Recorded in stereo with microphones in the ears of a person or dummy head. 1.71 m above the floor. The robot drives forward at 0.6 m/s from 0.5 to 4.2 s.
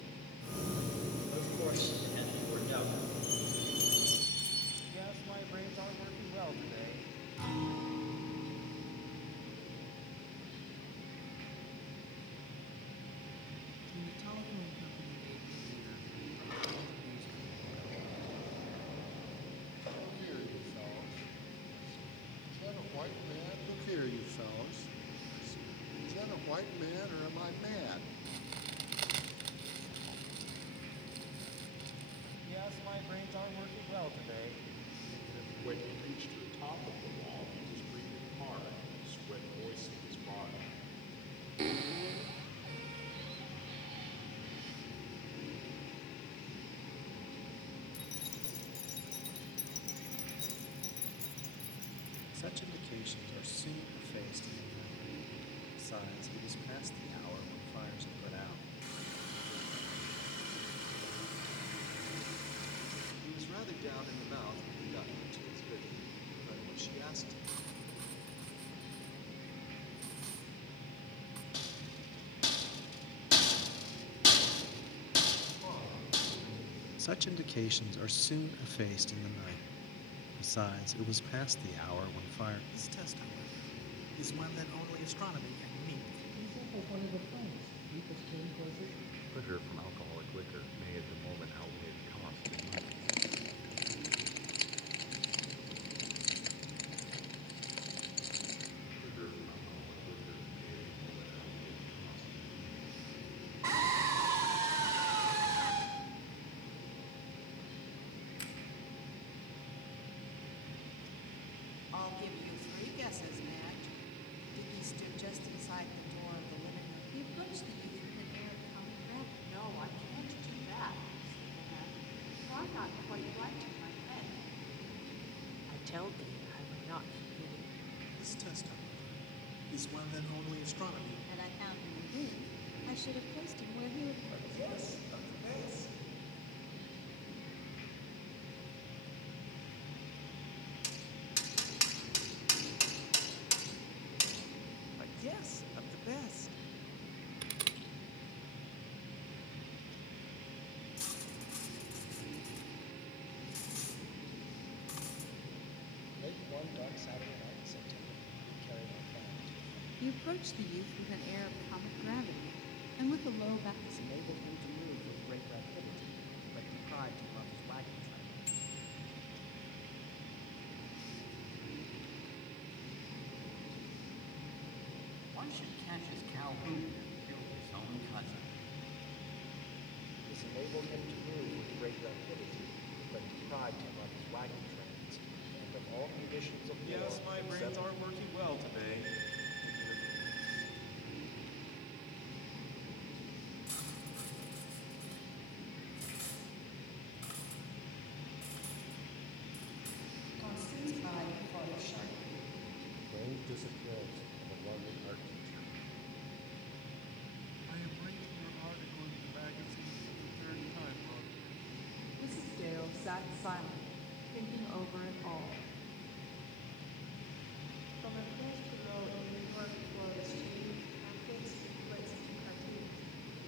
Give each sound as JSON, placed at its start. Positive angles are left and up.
{"t": 1.3, "sound": "a man speaking", "side_deg": 55, "distance_m": 6.5}
{"t": 3.2, "sound": "a bell", "side_deg": 65, "distance_m": 4.5}
{"t": 4.9, "sound": "a man speaking", "side_deg": -20, "distance_m": 1.8}
{"t": 7.4, "sound": "a guitar", "side_deg": 10, "distance_m": 4.5}
{"t": 13.9, "sound": "a woman speaking", "side_deg": -40, "distance_m": 1.1}
{"t": 16.4, "sound": "a sliding door", "side_deg": 65, "distance_m": 10.0}
{"t": 20.0, "sound": "a man speaking", "side_deg": 45, "distance_m": 3.5}
{"t": 23.7, "sound": "a man speaking", "side_deg": 85, "distance_m": 1.2}
{"t": 28.2, "sound": "a crack", "side_deg": -25, "distance_m": 0.7}
{"t": 32.5, "sound": "a man speaking", "side_deg": -25, "distance_m": 1.4}
{"t": 35.6, "sound": "a man speaking", "side_deg": 10, "distance_m": 5.0}
{"t": 41.6, "sound": "a cupboard door", "side_deg": -20, "distance_m": 1.4}
{"t": 47.9, "sound": "keys jangling", "side_deg": 70, "distance_m": 3.0}
{"t": 52.3, "sound": "a man speaking", "side_deg": 40, "distance_m": 1.9}
{"t": 58.8, "sound": "a running tap", "side_deg": 45, "distance_m": 4.5}
{"t": 63.2, "sound": "a man speaking", "side_deg": 70, "distance_m": 2.5}
{"t": 67.4, "sound": "cutlery clinking", "side_deg": 0, "distance_m": 1.0}
{"t": 71.5, "sound": "a rattle", "side_deg": 80, "distance_m": 3.5}
{"t": 75.6, "sound": "a man speaking", "side_deg": 50, "distance_m": 8.0}
{"t": 77.0, "sound": "a man speaking", "side_deg": 65, "distance_m": 0.6}
{"t": 82.7, "sound": "a man speaking", "side_deg": 65, "distance_m": 1.3}
{"t": 86.3, "sound": "a man speaking", "side_deg": -45, "distance_m": 2.0}
{"t": 89.3, "sound": "a man speaking", "side_deg": -15, "distance_m": 0.8}
{"t": 92.5, "sound": "crushing", "side_deg": 25, "distance_m": 0.6}
{"t": 99.0, "sound": "a man speaking", "side_deg": 85, "distance_m": 5.5}
{"t": 103.6, "sound": "a scream", "side_deg": -15, "distance_m": 7.0}
{"t": 108.4, "sound": "a finger snap", "side_deg": 30, "distance_m": 2.5}
{"t": 111.9, "sound": "a woman speaking", "side_deg": 50, "distance_m": 2.5}
{"t": 117.1, "sound": "a woman speaking", "side_deg": 55, "distance_m": 4.0}
{"t": 119.4, "sound": "a woman speaking", "side_deg": 25, "distance_m": 6.0}
{"t": 125.7, "sound": "a woman speaking", "side_deg": -5, "distance_m": 1.3}
{"t": 128.2, "sound": "a man speaking", "side_deg": 75, "distance_m": 4.0}
{"t": 131.3, "sound": "a woman speaking", "side_deg": 65, "distance_m": 2.5}
{"t": 134.3, "sound": "a woman speaking", "side_deg": 50, "distance_m": 9.0}
{"t": 140.8, "sound": "tapping", "side_deg": 40, "distance_m": 3.5}
{"t": 145.0, "sound": "a woman speaking", "side_deg": 50, "distance_m": 0.7}
{"t": 147.4, "sound": "crushing", "side_deg": -30, "distance_m": 0.7}
{"t": 151.0, "sound": "cutlery clinking", "side_deg": 75, "distance_m": 3.5}
{"t": 156.2, "sound": "a man speaking", "side_deg": 50, "distance_m": 2.0}
{"t": 160.0, "sound": "a woman speaking", "side_deg": 75, "distance_m": 0.8}
{"t": 163.8, "sound": "a man speaking", "side_deg": 60, "distance_m": 1.2}
{"t": 168.5, "sound": "a bicycle bell", "side_deg": 30, "distance_m": 5.5}
{"t": 175.3, "sound": "a man speaking", "side_deg": -20, "distance_m": 4.0}
{"t": 180.3, "sound": "a man speaking", "side_deg": 55, "distance_m": 3.0}
{"t": 186.8, "sound": "a man speaking", "side_deg": 75, "distance_m": 2.5}
{"t": 189.0, "sound": "a violin", "side_deg": -15, "distance_m": 6.5}
{"t": 193.7, "sound": "cutlery clinking", "side_deg": 40, "distance_m": 5.5}
{"t": 200.4, "sound": "a woman speaking", "side_deg": 55, "distance_m": 9.5}
{"t": 203.1, "sound": "a man speaking", "side_deg": -30, "distance_m": 1.2}
{"t": 207.7, "sound": "a man speaking", "side_deg": -30, "distance_m": 1.3}
{"t": 212.2, "sound": "a woman speaking", "side_deg": 5, "distance_m": 2.0}
{"t": 218.0, "sound": "a woman speaking", "side_deg": 75, "distance_m": 3.5}